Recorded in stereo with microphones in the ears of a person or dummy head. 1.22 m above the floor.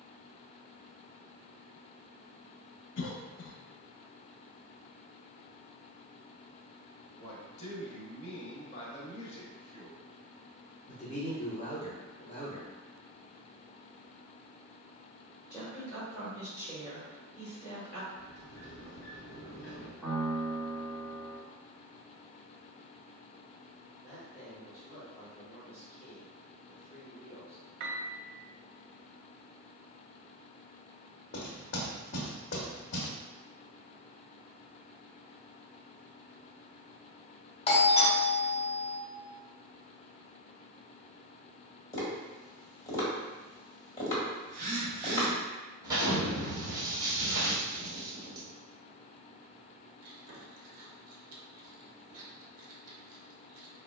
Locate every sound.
3.0 s a cough: 75° left (ahead or behind), 0.7 m
7.2 s a man speaking: 40° left (ahead or behind), 1.1 m
10.9 s a man speaking: 35° left (ahead or behind), 0.8 m
15.5 s a woman speaking: centre (ahead or behind), 1.8 m
18.1 s a sliding door: 70° left (ahead or behind), 0.8 m
20.0 s a piano: centre (ahead or behind), 1.4 m
24.0 s a man speaking: 10° right (ahead or behind), 1.3 m
27.8 s a piano: 70° right (ahead or behind), 0.5 m
31.3 s knocking: 65° left (ahead or behind), 1.0 m
37.7 s a doorbell: 35° left (ahead or behind), 0.6 m
41.9 s tapping: 20° left (ahead or behind), 1.5 m
44.5 s a phone buzzing: 40° right (ahead or behind), 1.4 m
45.8 s an explosion: 20° right (ahead or behind), 1.3 m
50.0 s chewing: 45° right (ahead or behind), 0.8 m